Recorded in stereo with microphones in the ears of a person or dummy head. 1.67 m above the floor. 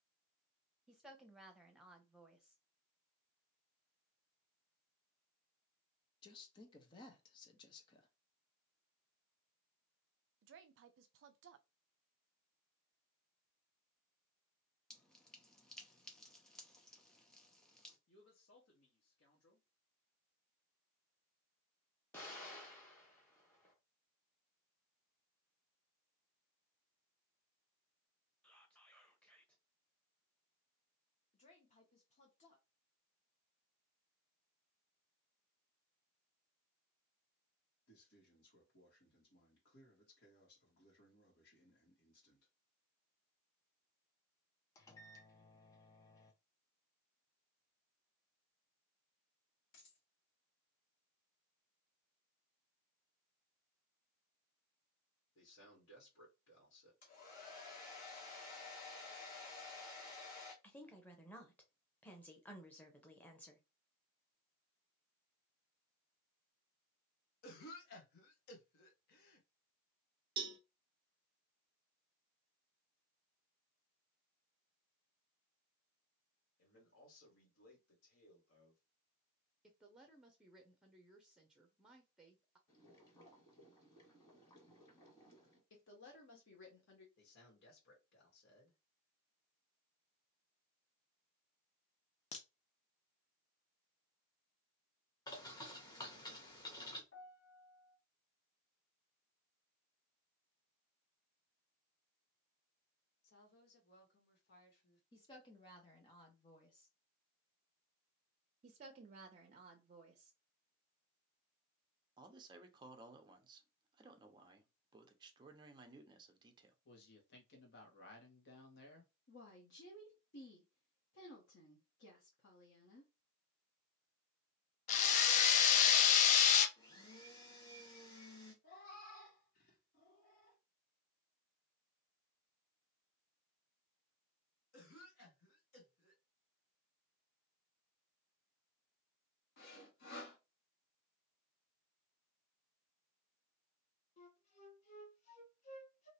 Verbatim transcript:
He spoke in rather an odd voice. "Just think of that," said Jessica. "The drain pipe is plugged up." "You have assaulted me, you scoundrel." Kate. "The drain pipe is plugged up." This vision swept Washington's mind clear of its chaos of glittering rubbish in an instant. "They sound desperate," Val said. "I think I'd rather not," Pansy unreservedly answered. Inman also relate the tale of... If the letter must be written under your censure, my faith... If the letter must be written under... They sound desperate, Val said. Salvos of welcome were fired from the... He spoke in rather an odd voice. He spoke in rather an odd voice. All this I recalled all at once. I don't know why, but with extraordinary minuteness of detail. Was you thinking about riding down there? Why, Jimmy B. Pendleton, gasped Pollyanna.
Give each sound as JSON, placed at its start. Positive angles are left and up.
{"t": 0.9, "sound": "a woman speaking", "side_deg": 0, "distance_m": 0.8}
{"t": 6.2, "sound": "a man speaking", "side_deg": 25, "distance_m": 1.0}
{"t": 10.4, "sound": "a woman speaking", "side_deg": -70, "distance_m": 0.5}
{"t": 14.9, "sound": "dripping", "side_deg": 5, "distance_m": 0.8}
{"t": 18.1, "sound": "a man speaking", "side_deg": 80, "distance_m": 1.3}
{"t": 22.1, "sound": "an explosion", "side_deg": 10, "distance_m": 1.3}
{"t": 28.4, "sound": "whispering", "side_deg": 10, "distance_m": 0.8}
{"t": 31.3, "sound": "a woman speaking", "side_deg": 40, "distance_m": 0.9}
{"t": 37.9, "sound": "a man speaking", "side_deg": 70, "distance_m": 1.7}
{"t": 44.8, "sound": "a microwave", "side_deg": 15, "distance_m": 0.7}
{"t": 49.7, "sound": "a dropped coin", "side_deg": 60, "distance_m": 2.0}
{"t": 55.4, "sound": "a man speaking", "side_deg": 80, "distance_m": 1.8}
{"t": 57.0, "sound": "a hair dryer", "side_deg": 50, "distance_m": 1.1}
{"t": 60.6, "sound": "a woman speaking", "side_deg": 10, "distance_m": 0.8}
{"t": 67.4, "sound": "a cough", "side_deg": 60, "distance_m": 1.0}
{"t": 70.4, "sound": "a cowbell", "side_deg": -35, "distance_m": 0.9}
{"t": 76.6, "sound": "a man speaking", "side_deg": 90, "distance_m": 2.0}
{"t": 79.6, "sound": "a woman speaking", "side_deg": 0, "distance_m": 0.5}
{"t": 82.7, "sound": "boiling", "side_deg": 20, "distance_m": 2.0}
{"t": 85.7, "sound": "a woman speaking", "side_deg": 75, "distance_m": 1.4}
{"t": 87.2, "sound": "a man speaking", "side_deg": 70, "distance_m": 1.7}
{"t": 92.3, "sound": "a crack", "side_deg": 40, "distance_m": 0.6}
{"t": 95.3, "sound": "a bird", "side_deg": 25, "distance_m": 0.8}
{"t": 97.1, "sound": "a piano", "side_deg": 75, "distance_m": 1.7}
{"t": 103.2, "sound": "a woman speaking", "side_deg": 65, "distance_m": 1.8}
{"t": 105.1, "sound": "a woman speaking", "side_deg": 25, "distance_m": 0.9}
{"t": 108.6, "sound": "a woman speaking", "side_deg": -45, "distance_m": 0.7}
{"t": 112.2, "sound": "a man speaking", "side_deg": -30, "distance_m": 0.8}
{"t": 116.8, "sound": "a man speaking", "side_deg": 65, "distance_m": 1.4}
{"t": 119.3, "sound": "a woman speaking", "side_deg": 65, "distance_m": 1.1}
{"t": 124.9, "sound": "a drill", "side_deg": 40, "distance_m": 0.6}
{"t": 126.8, "sound": "a blender", "side_deg": 25, "distance_m": 0.9}
{"t": 128.6, "sound": "a cat meowing", "side_deg": 55, "distance_m": 1.8}
{"t": 134.7, "sound": "a cough", "side_deg": 85, "distance_m": 2.0}
{"t": 139.6, "sound": "sawing", "side_deg": 60, "distance_m": 1.4}
{"t": 144.2, "sound": "a flute", "side_deg": 45, "distance_m": 1.2}